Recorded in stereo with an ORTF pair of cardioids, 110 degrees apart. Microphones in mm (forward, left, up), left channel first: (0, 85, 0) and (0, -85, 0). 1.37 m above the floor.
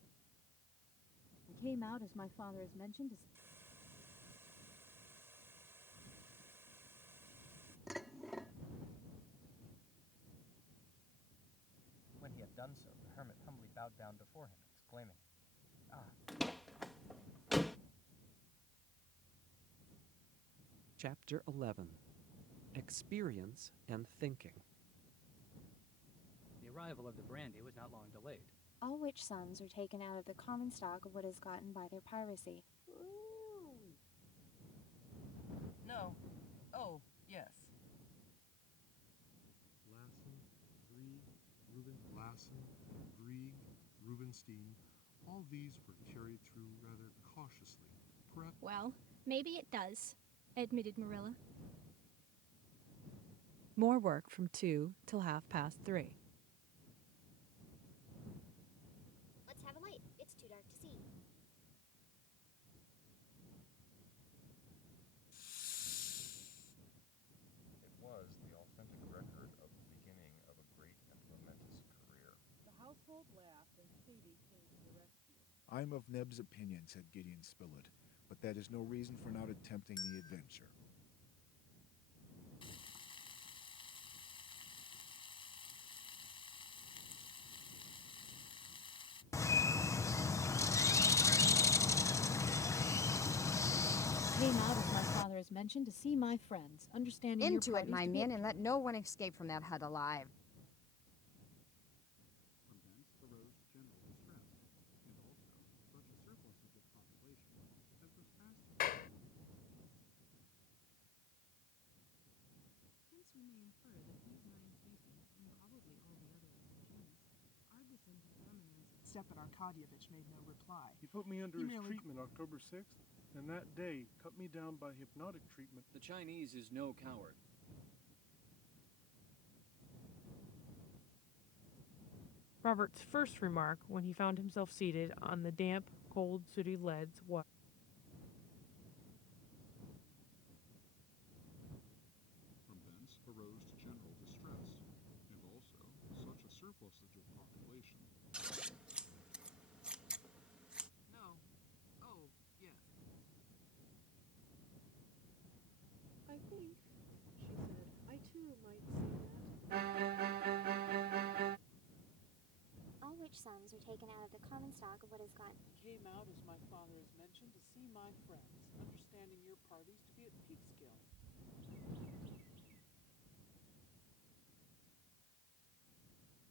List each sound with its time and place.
1.5 s a woman speaking: 15° left
3.4 s a hiss: 15° right
7.9 s dishes clattering: straight ahead
12.2 s a man speaking: 20° left
16.3 s a door slam: straight ahead
21.0 s a man speaking: 60° right
26.6 s a man speaking: 5° left
28.8 s a woman speaking: 35° left
32.9 s a cat meowing: 20° left
35.8 s a woman speaking: 45° left
39.9 s a man speaking: 65° left
42.1 s a man speaking: 65° left
48.6 s a woman speaking: 55° right
53.8 s a woman speaking: 60° right
59.5 s a woman speaking: 45° left
65.3 s a hiss: 60° left
67.8 s a man speaking: 65° left
72.7 s a woman speaking: 30° right
75.7 s a man speaking: 65° left
80.0 s a bell: 25° left
82.6 s frying: 30° left
89.3 s a bird: 20° left
94.2 s a woman speaking: 40° left
97.4 s a woman speaking: 20° left
102.7 s a man speaking: 70° left
108.8 s a clap: 60° left
113.1 s a woman speaking: 70° left
119.0 s a woman speaking: 35° left
121.0 s a man speaking: 10° left
125.9 s a man speaking: 55° right
132.6 s a woman speaking: 50° left
142.7 s a man speaking: 40° left
148.3 s scissors: 5° right
151.1 s a woman speaking: 65° left
156.3 s a woman speaking: 60° right
159.7 s a violin: 65° right
163.0 s a woman speaking: 35° right
165.7 s a woman speaking: 40° left
171.1 s a bird: 65° right